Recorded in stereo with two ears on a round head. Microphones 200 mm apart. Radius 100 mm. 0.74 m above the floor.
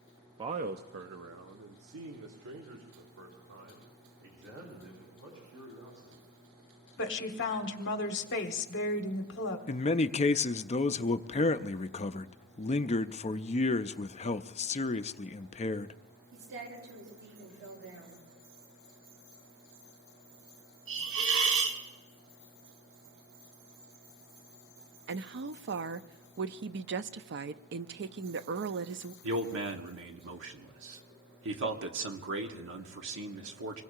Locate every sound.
0.4 s a man speaking: 20° right (ahead or behind), 0.6 m; by 6.2 s 55° right (ahead or behind), 5 m
7.0 s a woman speaking: 55° left (ahead or behind), 1.6 m
9.7 s a man speaking: 30° left (ahead or behind), 0.5 m
16.3 s a woman speaking: 70° right (ahead or behind), 9.5 m
20.9 s a hiss: 60° right (ahead or behind), 1.7 m
25.1 s a woman speaking: 50° right (ahead or behind), 0.6 m
29.2 s a man speaking: 60° right (ahead or behind), 1.5 m